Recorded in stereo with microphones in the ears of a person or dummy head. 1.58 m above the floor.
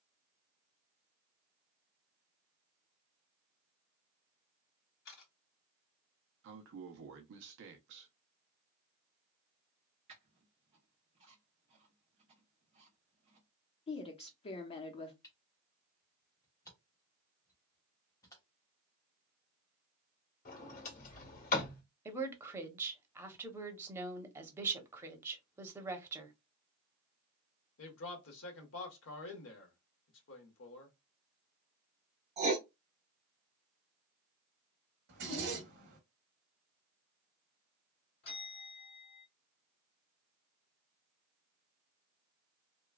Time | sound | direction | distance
5.0 | a camera shutter | 70° left (ahead or behind) | 1.7 m
6.4 | a man speaking | 55° right (ahead or behind) | 0.6 m
10.1 | a squeak | 25° right (ahead or behind) | 0.7 m
13.9 | a woman speaking | 35° left (ahead or behind) | 0.7 m
15.2 | a camera shutter | 20° left (ahead or behind) | 1.0 m
20.4 | a sliding door | 45° left (ahead or behind) | 1.6 m
22.1 | a woman speaking | 15° right (ahead or behind) | 0.8 m
27.8 | a man speaking | 75° left (ahead or behind) | 1.1 m
32.4 | writing | 25° right (ahead or behind) | 0.7 m
35.1 | a zipper | 55° right (ahead or behind) | 0.9 m
38.2 | a bell | 45° left (ahead or behind) | 2 m